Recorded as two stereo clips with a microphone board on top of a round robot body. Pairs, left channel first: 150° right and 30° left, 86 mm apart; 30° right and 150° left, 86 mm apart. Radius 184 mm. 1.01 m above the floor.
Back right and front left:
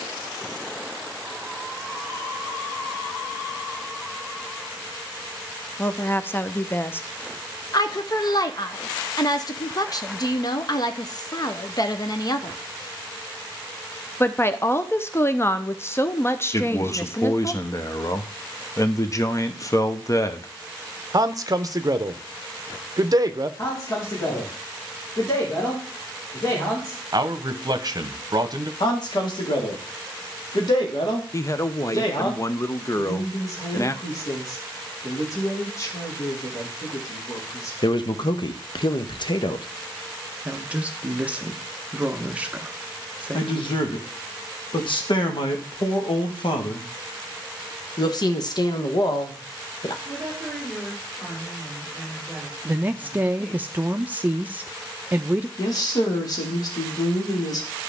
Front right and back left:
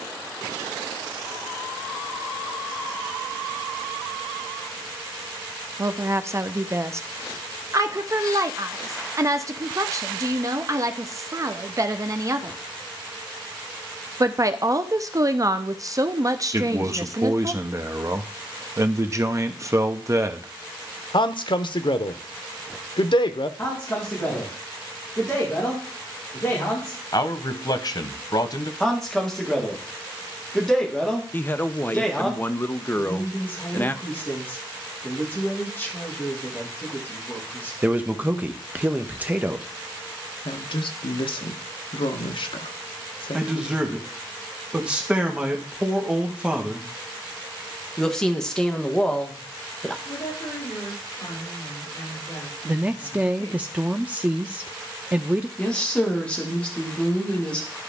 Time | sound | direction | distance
5.8 | a woman speaking | 170° left | 0.7 m
7.7 | a woman speaking | 170° right | 0.8 m
14.2 | a woman speaking | 165° left | 0.8 m
16.5 | a man speaking | 175° right | 1.0 m
21.1 | a man speaking | 15° right | 0.8 m
23.6 | a man speaking | 90° right | 4 m
27.1 | a man speaking | straight ahead | 1.0 m
28.8 | a man speaking | 115° right | 1.8 m
31.3 | a man speaking | 95° right | 0.5 m
33.0 | a woman speaking | 100° right | 2.5 m
37.8 | a man speaking | 140° right | 0.9 m
40.5 | a woman speaking | 45° right | 0.9 m
43.3 | a man speaking | 130° right | 1.5 m
48.0 | a woman speaking | 115° right | 1.0 m
50.0 | a woman speaking | 75° right | 6 m
52.6 | a woman speaking | 85° left | 0.6 m
55.6 | a woman speaking | 105° right | 2.0 m